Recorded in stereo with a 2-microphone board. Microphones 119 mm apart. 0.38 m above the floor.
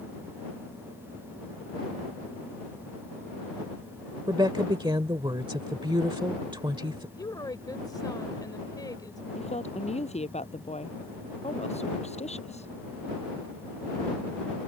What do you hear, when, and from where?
4.3 s a woman speaking: 40° right (ahead or behind)
7.2 s a woman speaking: 35° left (ahead or behind)
9.3 s a woman speaking: 65° left (ahead or behind)